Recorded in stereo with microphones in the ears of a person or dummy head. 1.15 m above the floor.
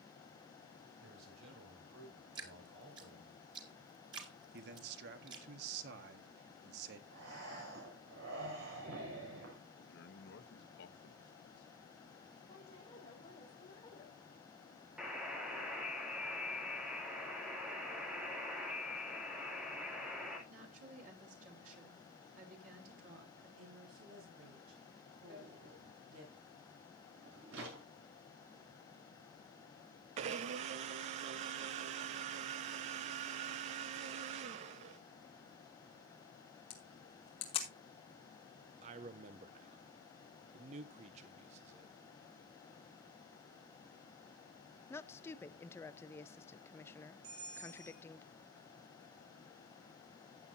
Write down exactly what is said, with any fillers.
He then strapped him to his side and said, Naturally, at this juncture, I began to drop in merciless rage. Dip. I remember now. The new creature uses it. Not stupid, interrupted the Assistant Commissioner, contradicting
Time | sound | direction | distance
1.0 | a man speaking | 85° right | 6 m
2.4 | dripping | 25° right (ahead or behind) | 2.5 m
4.5 | a man speaking | 65° right (ahead or behind) | 1.6 m
7.1 | breathing | 75° right (ahead or behind) | 5.5 m
9.8 | a man speaking | 60° left (ahead or behind) | 1.0 m
12.5 | a woman speaking | 30° left (ahead or behind) | 4.5 m
15.0 | a buzzer | 5° right (ahead or behind) | 2.5 m
20.5 | a woman speaking | 50° right (ahead or behind) | 3.5 m
23.6 | a woman speaking | 85° right | 8.5 m
25.3 | a drawer | 75° right (ahead or behind) | 7.5 m
30.2 | a blender | 45° right (ahead or behind) | 0.6 m
36.7 | a camera shutter | 30° left (ahead or behind) | 1.8 m
38.8 | a man speaking | 35° right (ahead or behind) | 0.6 m
44.9 | a woman speaking | 15° left (ahead or behind) | 0.6 m
47.2 | a bell | 75° right (ahead or behind) | 9 m